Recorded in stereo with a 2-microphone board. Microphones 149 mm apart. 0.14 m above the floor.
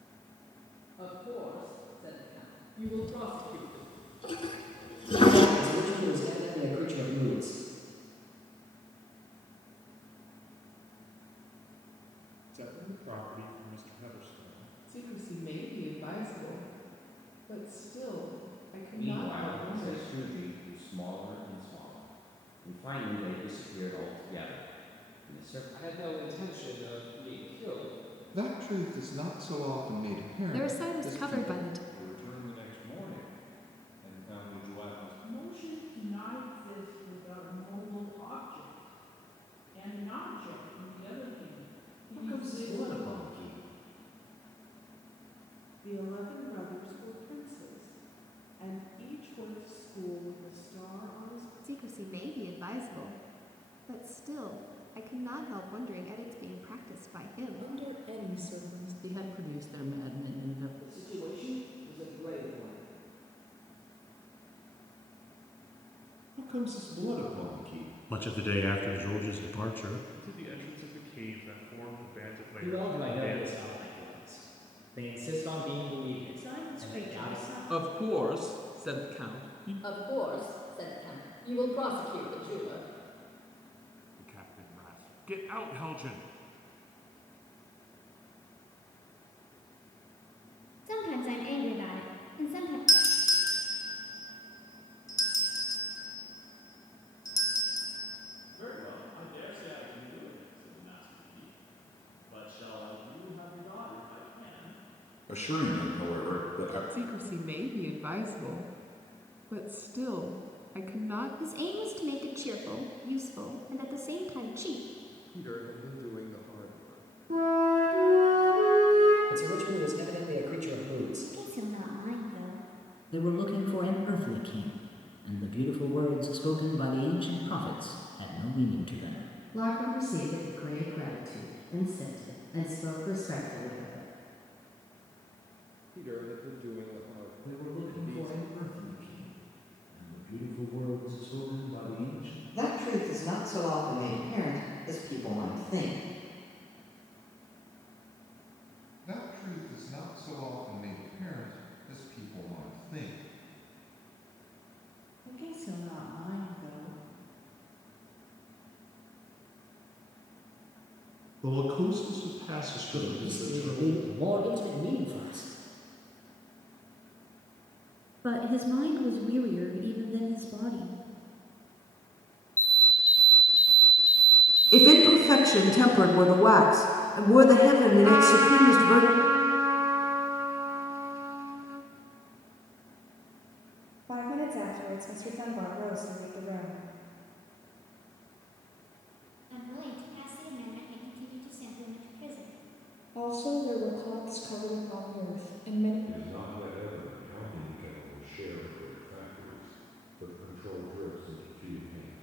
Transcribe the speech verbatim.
Of course, said the Count. You will prosecute them. Oznaczony jest element nakrycia nic. Accepting the property from Mister Heatherstone. Secrecy may be advisable, but still, I cannot. Meanwhile, the surgery grew smaller and smaller, and finally they disappeared altogether. I had no intention of being killed. That truth is not so often made apparent. Their side is covered by the t- They returned the next morning and found the Joanna's motion do not exist without a mobile object. And an object, on the other hand, how comes they want upon the key? The eleven brothers were princes, and each went to school with a star on his. Secrecy may be advisable, but still, I cannot help wondering at its being practiced by him. Under any circumstance, they had produced their maddening and the situation was a grave one. How comes this blood upon the key? Much of the day after George's departure, to the entrance of the cave that formed the bandit layer. You all do I know this how that was. They insist on being believed. It's not even straight down. Of course, said the Count. Of course, said the Count. You will prosecute the jeweler. Get out, Helgen! Sometimes I'm angry about it, and sometimes... Very well, I dare say I can do it, said the Master Key. But shall I you have your daughter if I can? Assuring them, however, that I... Secrecy may be advisable, but still, I cannot... His aim was to make it cheerful, useful, and at the same time cheap. Peter had been doing the hard work. Its original was evidently a creature of moods. I guess he'll not mind, though. They were looking for an earthly king, and the beautiful words spoken by the ancient prophets had no meaning to them. Larkin received it with great gratitude, and said it, and spoke respectfully of it. Peter had been doing the hard work. They were looking for an earthly king, and the beautiful words spoken by the ancient. That truth is not so often made apparent as people might think. That truth is not so often made apparent as people might think. I guess he'll not mind, though. The Lacostas would pass a strip of this more intimate meaning for us. But his mind was wearier even than his body. If in perfection tempered were the wax, and were the heaven in its supremest virtue. Five minutes afterwards, Mister Dunbar rose to leave the room. I'm willing to pass the amendment and continue to send women to prison. Also, there were cloths covered upon the earth, and many. It is not that ever counting can share their factors, but control drifts into few hands.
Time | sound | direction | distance
1.0 | a woman speaking | 30° left (ahead or behind) | 3.5 m
2.9 | a toilet flushing | 40° left (ahead or behind) | 1.1 m
5.6 | a man speaking | 50° right (ahead or behind) | 3.5 m
12.5 | a man speaking | 55° right (ahead or behind) | 2.5 m
14.9 | a woman speaking | 60° left (ahead or behind) | 4 m
19.0 | a man speaking | 30° left (ahead or behind) | 1.8 m
25.7 | a man speaking | 20° left (ahead or behind) | 5 m
28.3 | a man speaking | 40° right (ahead or behind) | 1.4 m
30.5 | a woman speaking | centre (ahead or behind) | 1.2 m
31.9 | a man speaking | 35° left (ahead or behind) | 3.5 m
35.2 | a woman speaking | 40° left (ahead or behind) | 4 m
42.1 | a man speaking | 45° left (ahead or behind) | 5.5 m
45.8 | a woman speaking | 50° left (ahead or behind) | 3.5 m
51.6 | a woman speaking | 20° right (ahead or behind) | 1.0 m
57.6 | a woman speaking | 45° right (ahead or behind) | 1.8 m
59.0 | a woman speaking | 25° right (ahead or behind) | 1.2 m
60.8 | a man speaking | 5° right (ahead or behind) | 3.5 m
66.4 | a man speaking | 45° right (ahead or behind) | 2 m
68.1 | a man speaking | 15° left (ahead or behind) | 1.4 m
70.1 | a man speaking | 10° left (ahead or behind) | 2.5 m
72.6 | a man speaking | 20° right (ahead or behind) | 2.5 m
76.4 | a woman speaking | 5° left (ahead or behind) | 3 m
77.7 | a woman speaking | 5° right (ahead or behind) | 1.6 m
79.8 | a woman speaking | 30° left (ahead or behind) | 4 m
84.2 | a man speaking | 10° right (ahead or behind) | 1.0 m
90.9 | a woman speaking | 65° left (ahead or behind) | 2.5 m
92.9 | a doorbell | 25° left (ahead or behind) | 1.8 m
98.6 | a man speaking | 75° left (ahead or behind) | 5.5 m
105.3 | a man speaking | 55° left (ahead or behind) | 3 m
106.9 | a woman speaking | 15° right (ahead or behind) | 1.0 m
111.4 | a woman speaking | 20° right (ahead or behind) | 1.3 m
115.3 | a man speaking | 25° left (ahead or behind) | 1.8 m
117.3 | a flute | 70° right (ahead or behind) | 3.5 m
119.3 | a man speaking | 55° right (ahead or behind) | 3 m
121.2 | a woman speaking | 55° right (ahead or behind) | 2 m
123.1 | a man speaking | 40° left (ahead or behind) | 2.0 m
129.5 | a woman speaking | 25° left (ahead or behind) | 2 m
135.9 | a man speaking | 15° right (ahead or behind) | 2.5 m
137.4 | a man speaking | 75° left (ahead or behind) | 4.5 m
142.6 | a man speaking | 20° left (ahead or behind) | 4 m
149.1 | a man speaking | 10° left (ahead or behind) | 3 m
155.2 | a woman speaking | 20° left (ahead or behind) | 3 m
161.4 | a man speaking | 30° right (ahead or behind) | 1.5 m
162.9 | a man speaking | 35° right (ahead or behind) | 2 m
168.2 | a woman speaking | 15° right (ahead or behind) | 1.9 m
172.6 | an alarm | 60° left (ahead or behind) | 3 m
174.7 | a woman speaking | 25° left (ahead or behind) | 1.6 m
178.0 | a trumpet | 20° right (ahead or behind) | 0.7 m
184.1 | a woman speaking | 30° right (ahead or behind) | 3 m
189.5 | a woman speaking | 40° right (ahead or behind) | 3.5 m
193.2 | a woman speaking | 50° left (ahead or behind) | 3 m
196.1 | a man speaking | 60° right (ahead or behind) | 3 m